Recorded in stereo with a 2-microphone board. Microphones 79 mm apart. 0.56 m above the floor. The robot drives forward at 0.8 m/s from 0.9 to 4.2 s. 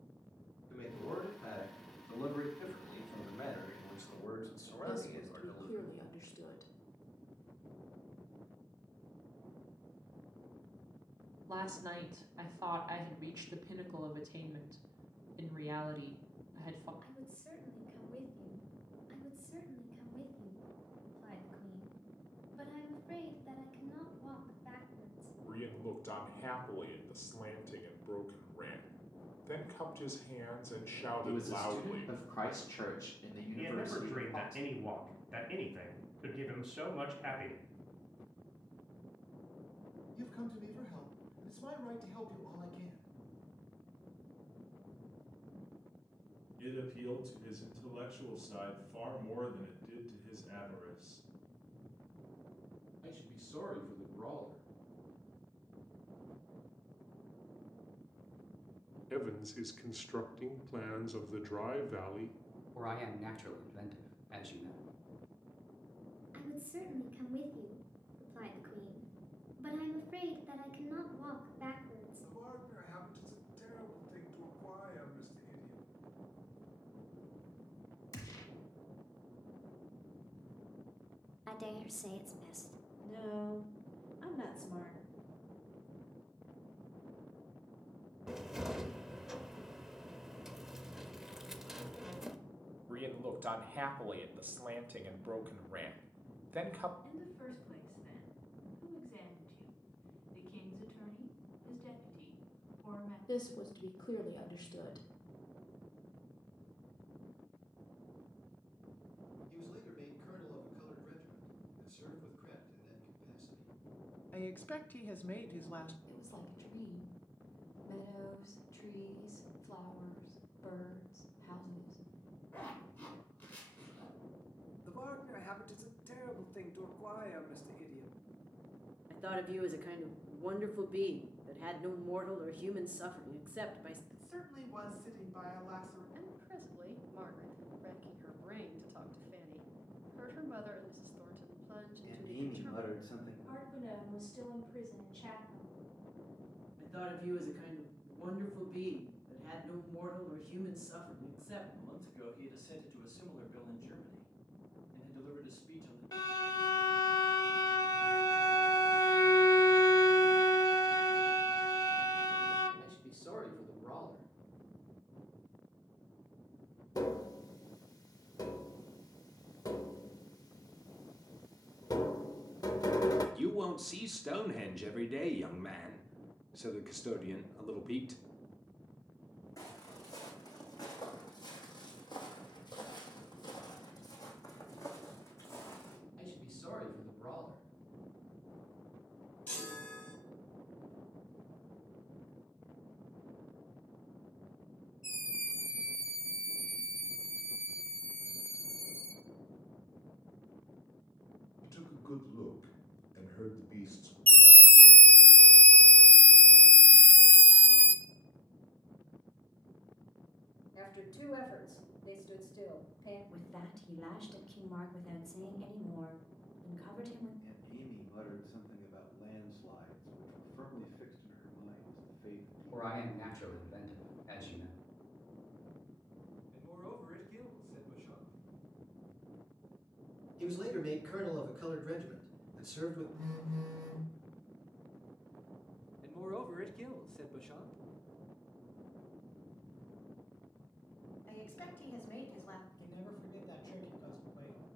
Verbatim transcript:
To make the word emphatic, deliberate differently from the manner in which the words surrounding it are delivered. Clearly understood. Last night, I thought I had reached the pinnacle of attainment. In reality, I had fallen. I would certainly come with you. I would certainly come with you, replied the queen. But I'm afraid that I cannot walk backwards. Rian looked unhappily at the slanting and broken ramp, then cupped his hands and shouted loudly. He was a loudly. Student of Christ Church in the university. He had never dreamed that any walk, that anything, could give him so much happiness. You've come to me for help, and it's my right to help you all I can. It appealed to his intellectual side far more than it did to his avarice. I should be sorry for the brawler. Evans is constructing plans of the Dry Valley. For I am naturally inventive, as you know. I would certainly come with you, replied the queen. But I'm afraid that I cannot walk backwards. The Wagner habit is a terrible thing to acquire, Mister Idiot. I dare say it's best. No, I'm not smart. Rian looked unhappily at the slanting and broken ramp, then cupped. In the first place, then, who examined you? The king's attorney, his deputy, or a man? This was to be clearly understood. He was later made colonel of a colored regiment and served with credit in that capacity. I expect he has made his last. It was like a dream. Meadows, trees, flowers, birds, houses. The Wagner habit is a terrible thing to acquire, Mister Idiot. I thought of you as a kind of wonderful being that had no mortal or human suffering except by... It certainly was sitting by a lacer. And presently, Margaret, racking her brain to talk to Fanny, heard her mother and Missus Thornton plunge into the Amy muttered something. Art Bonhomme was still in prison in Chatham. I thought of you as a kind of wonderful being that had no mortal or human suffering except... A month ago, he had assented to a similar bill in Germany and had delivered a speech on the... I should be sorry for the brawler. You won't see Stonehenge every day, young man, said the custodian, a little piqued. I should be sorry for the brawler. He took a good look and heard the beasts. After two efforts, they stood still. Okay. With that, he lashed at King Mark without saying any more, and covered him with... And Amy muttered something about landslides, which were firmly fixed in her mind as the fate of... For I am naturally inventive, as you know. And moreover, it kills, said Beauchamp. He was later made colonel of a colored regiment, and served with... And moreover, it kills, said Beauchamp. I expect he has made his last... You never forget that trick in Cousin Quayle.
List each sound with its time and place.
0.7 s a man speaking: 20° left (ahead or behind), 4 m; by 5.8 s 45° left (ahead or behind), 2.0 m
4.8 s a woman speaking: 40° left (ahead or behind), 1.4 m
11.5 s a woman speaking: 40° right (ahead or behind), 0.7 m
17.0 s a woman speaking: 15° left (ahead or behind), 2.5 m
19.1 s a woman speaking: centre (ahead or behind), 3 m
25.5 s a man speaking: 30° left (ahead or behind), 1.6 m
31.2 s a man speaking: 40° left (ahead or behind), 1.1 m
33.6 s a man speaking: 10° right (ahead or behind), 1.3 m
40.1 s a man speaking: 10° left (ahead or behind), 2.5 m
46.6 s a man speaking: 10° right (ahead or behind), 4.5 m
53.0 s a man speaking: centre (ahead or behind), 3.5 m
59.1 s a man speaking: centre (ahead or behind), 0.7 m
62.8 s a man speaking: centre (ahead or behind), 1.5 m
66.3 s a woman speaking: 25° right (ahead or behind), 1.4 m
72.2 s a man speaking: 20° left (ahead or behind), 3.5 m
78.1 s a gunshot: 45° left (ahead or behind), 1.3 m
81.5 s a woman speaking: centre (ahead or behind), 0.9 m
83.0 s a woman speaking: 10° left (ahead or behind), 0.8 m
88.3 s a cupboard door: 5° right (ahead or behind), 0.5 m
92.9 s a man speaking: 25° right (ahead or behind), 0.8 m
97.0 s a woman speaking: 20° left (ahead or behind), 5 m
103.3 s a woman speaking: 60° left (ahead or behind), 1.1 m
109.5 s a man speaking: 10° left (ahead or behind), 5 m
114.3 s a woman speaking: 25° left (ahead or behind), 0.7 m
116.1 s a woman speaking: 40° left (ahead or behind), 1.9 m
122.5 s a zipper: 25° left (ahead or behind), 2.0 m
124.9 s a man speaking: 25° left (ahead or behind), 1.2 m
129.1 s a woman speaking: 20° right (ahead or behind), 0.6 m
134.1 s a woman speaking: 5° right (ahead or behind), 3 m
136.2 s a woman speaking: 25° right (ahead or behind), 0.9 m
142.0 s a man speaking: 55° left (ahead or behind), 1.3 m
143.4 s a woman speaking: 10° left (ahead or behind), 3 m
146.8 s a woman speaking: 5° right (ahead or behind), 3.5 m
151.8 s a man speaking: 40° left (ahead or behind), 2.5 m
156.1 s a violin: 50° left (ahead or behind), 0.6 m
162.8 s a man speaking: 20° left (ahead or behind), 1.7 m
166.9 s tapping: 50° left (ahead or behind), 0.7 m
173.3 s a man speaking: centre (ahead or behind), 0.7 m
179.6 s footsteps: 45° left (ahead or behind), 2.5 m; by 186.0 s 35° left (ahead or behind), 2.5 m
186.2 s a man speaking: 10° left (ahead or behind), 5 m
189.5 s a chime: 20° left (ahead or behind), 4 m
195.0 s a scream: 5° right (ahead or behind), 4 m
201.6 s a man speaking: 45° left (ahead or behind), 2.5 m
204.3 s a scream: 20° left (ahead or behind), 0.7 m
210.8 s a woman speaking: 55° left (ahead or behind), 2 m
213.3 s a woman speaking: 5° left (ahead or behind), 2 m
217.4 s a man speaking: 45° left (ahead or behind), 1.2 m
222.7 s a man speaking: 35° left (ahead or behind), 3 m
226.5 s a man speaking: centre (ahead or behind), 5 m
230.4 s a man speaking: 5° right (ahead or behind), 4 m
233.1 s a phone buzzing: 5° left (ahead or behind), 5 m
236.0 s a man speaking: 10° left (ahead or behind), 0.9 m
241.3 s a woman speaking: 25° left (ahead or behind), 2.5 m
242.7 s a man speaking: 55° left (ahead or behind), 2.5 m